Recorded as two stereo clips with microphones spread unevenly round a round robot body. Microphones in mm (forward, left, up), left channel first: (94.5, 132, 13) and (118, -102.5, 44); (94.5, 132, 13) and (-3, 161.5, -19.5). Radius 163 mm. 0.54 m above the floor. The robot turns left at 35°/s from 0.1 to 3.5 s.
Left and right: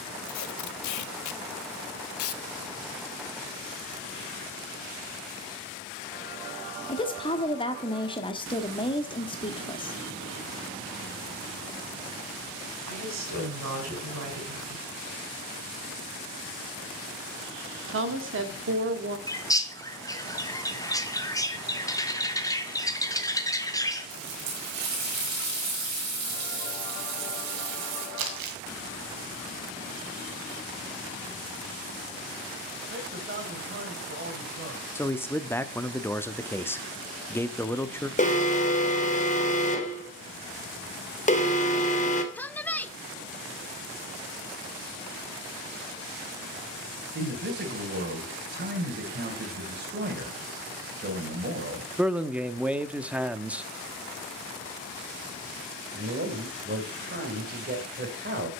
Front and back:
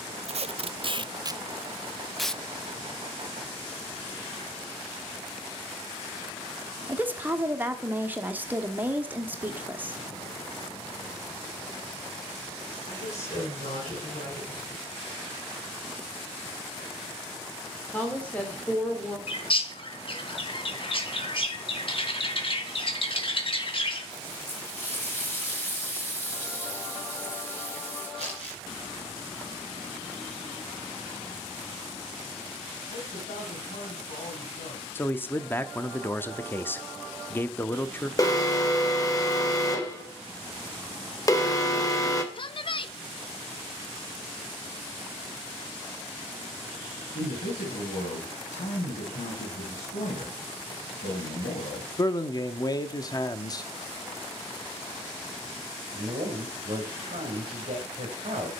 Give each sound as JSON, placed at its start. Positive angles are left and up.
{"t": 0.2, "sound": "tape being pulled", "azimuth_deg": 140, "distance_m": 0.7}
{"t": 6.9, "sound": "a woman speaking", "azimuth_deg": 140, "distance_m": 1.3}
{"t": 12.9, "sound": "a woman speaking", "azimuth_deg": -85, "distance_m": 6.0}
{"t": 17.9, "sound": "a woman speaking", "azimuth_deg": -110, "distance_m": 1.3}
{"t": 19.3, "sound": "a bird", "azimuth_deg": 20, "distance_m": 2.0}
{"t": 24.1, "sound": "a running tap", "azimuth_deg": -95, "distance_m": 5.0}
{"t": 28.2, "sound": "crumpling", "azimuth_deg": -90, "distance_m": 2.5}
{"t": 32.9, "sound": "a man speaking", "azimuth_deg": -40, "distance_m": 3.0}
{"t": 35.0, "sound": "a man speaking", "azimuth_deg": 70, "distance_m": 0.7}
{"t": 38.2, "sound": "an alarm", "azimuth_deg": 45, "distance_m": 3.0}
{"t": 42.3, "sound": "a woman speaking", "azimuth_deg": 25, "distance_m": 0.8}
{"t": 47.1, "sound": "a man speaking", "azimuth_deg": -45, "distance_m": 3.0}
{"t": 52.0, "sound": "a man speaking", "azimuth_deg": 15, "distance_m": 0.8}
{"t": 55.9, "sound": "a man speaking", "azimuth_deg": -145, "distance_m": 2.0}